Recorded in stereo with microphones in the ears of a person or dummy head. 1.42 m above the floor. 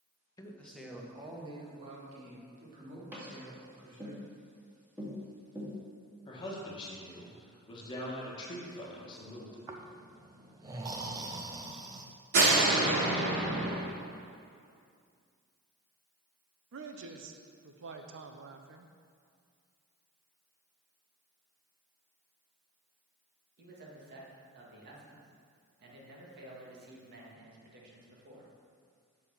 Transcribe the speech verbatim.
At the sale, all men wild game to promote the sale of her Her husband, she knew, was down at a tree felling saloon. Bridges, replied Tom, laughing. He was of the sect of the Essens, and had never failed to deceive men in his predictions before.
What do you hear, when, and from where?
0.4 s a man speaking: 20° left (ahead or behind), 1.1 m; by 4.1 s 60° right (ahead or behind), 4 m
3.1 s tapping: 10° right (ahead or behind), 1.9 m
6.3 s a man speaking: 25° left (ahead or behind), 1.3 m
9.7 s snoring: 15° right (ahead or behind), 0.5 m
12.3 s a door slam: 70° right (ahead or behind), 1.9 m
16.7 s a man speaking: 60° right (ahead or behind), 0.7 m
23.6 s a man speaking: 60° right (ahead or behind), 1.8 m